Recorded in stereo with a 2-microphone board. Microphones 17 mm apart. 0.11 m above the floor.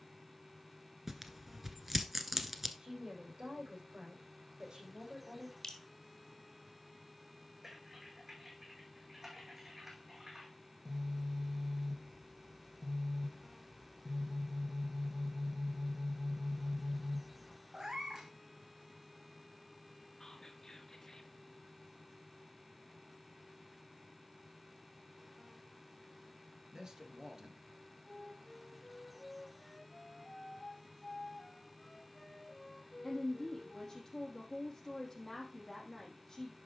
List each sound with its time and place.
1.1 s tearing paper: 15° right (ahead or behind), 1.0 m
2.8 s a woman speaking: 60° right (ahead or behind), 5.5 m
5.6 s dripping: 45° left (ahead or behind), 2 m
7.6 s typing on a keyboard: 20° right (ahead or behind), 5 m
10.8 s a phone buzzing: 15° right (ahead or behind), 5 m
17.7 s a cat meowing: 35° right (ahead or behind), 0.9 m
20.2 s whispering: 25° left (ahead or behind), 1.4 m
26.7 s a man speaking: 40° right (ahead or behind), 2.5 m
28.1 s a flute: 25° left (ahead or behind), 3 m
33.0 s a woman speaking: 15° left (ahead or behind), 5 m